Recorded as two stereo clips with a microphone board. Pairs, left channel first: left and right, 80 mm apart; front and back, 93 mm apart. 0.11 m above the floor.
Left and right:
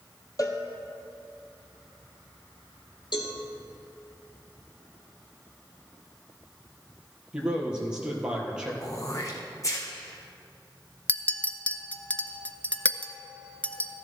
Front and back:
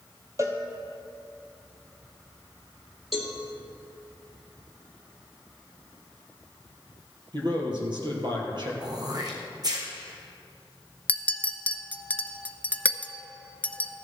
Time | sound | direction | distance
0.4 | a cowbell | 125° left | 1.3 m
3.1 | a cowbell | 90° left | 2.5 m
7.3 | a man speaking | 170° right | 3 m
8.8 | throat clearing | 135° left | 1.9 m
11.1 | a clink | 45° left | 0.7 m